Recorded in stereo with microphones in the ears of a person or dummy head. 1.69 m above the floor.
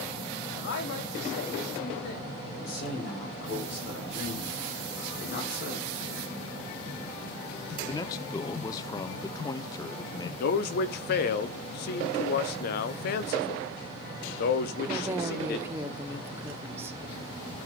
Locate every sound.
0.5 s a woman speaking: 70° left (ahead or behind), 2.0 m
2.5 s a man speaking: 55° left (ahead or behind), 5 m
7.9 s a man speaking: 20° left (ahead or behind), 0.6 m
10.4 s a man speaking: 50° left (ahead or behind), 0.8 m
14.8 s a woman speaking: 15° right (ahead or behind), 0.8 m